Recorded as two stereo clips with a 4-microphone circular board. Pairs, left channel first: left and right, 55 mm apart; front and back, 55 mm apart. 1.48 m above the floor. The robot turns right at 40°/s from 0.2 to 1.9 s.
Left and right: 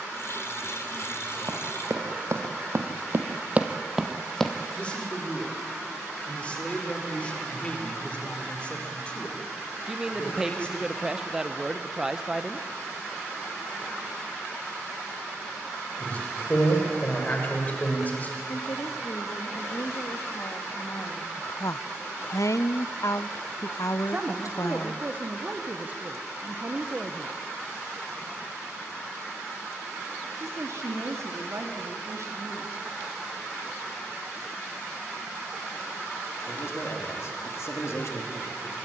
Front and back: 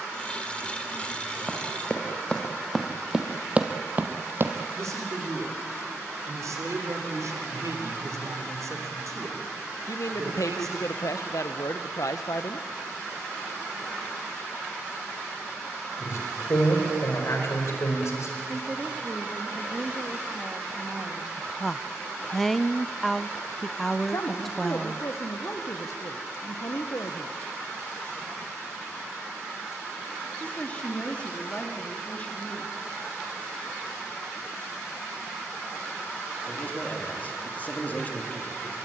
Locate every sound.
1.5 s running footsteps: 85° right, 3.5 m; by 4.5 s 165° left, 2 m
4.7 s a man speaking: 160° left, 4.5 m
9.9 s a man speaking: 10° right, 1.1 m
16.0 s a man speaking: 30° left, 5 m
18.5 s a woman speaking: 115° left, 2 m
21.4 s a woman speaking: 85° left, 0.6 m
24.1 s a woman speaking: 30° right, 1.3 m
30.4 s a woman speaking: 65° right, 3.5 m
36.5 s a man speaking: 60° left, 3 m